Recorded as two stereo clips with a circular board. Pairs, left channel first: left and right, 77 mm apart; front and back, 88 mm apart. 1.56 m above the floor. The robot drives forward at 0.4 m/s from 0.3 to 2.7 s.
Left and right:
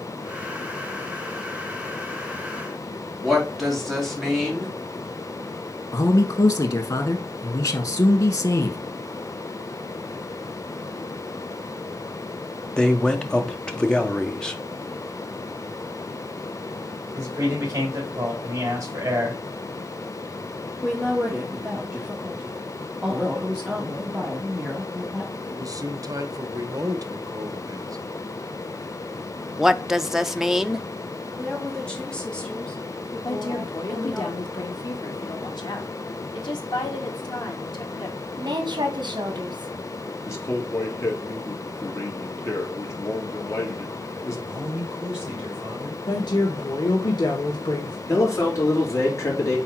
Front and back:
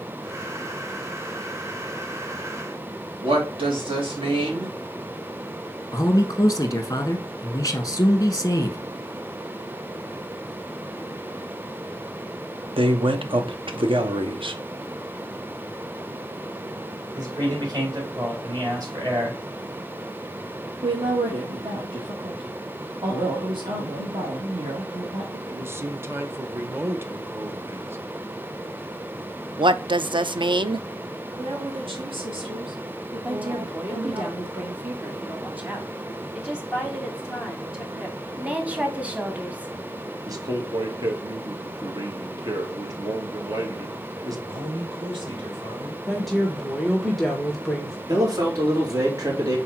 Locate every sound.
3.2 s a woman speaking: straight behind, 2.5 m
5.9 s a man speaking: 50° left, 1.3 m
12.8 s a man speaking: 170° left, 1.0 m
17.1 s a man speaking: 140° right, 3.5 m
20.8 s a woman speaking: 170° right, 1.7 m
25.5 s a man speaking: 120° right, 0.9 m
29.6 s a woman speaking: 175° right, 0.5 m
31.4 s a woman speaking: 170° left, 2.5 m
33.2 s a woman speaking: 110° left, 1.9 m
36.3 s a woman speaking: 105° left, 1.3 m
38.4 s a woman speaking: 105° right, 1.2 m
40.2 s a man speaking: 135° left, 1.5 m
44.5 s a man speaking: 165° right, 4 m
46.1 s a woman speaking: 90° left, 1.2 m
48.1 s a man speaking: 135° left, 2.5 m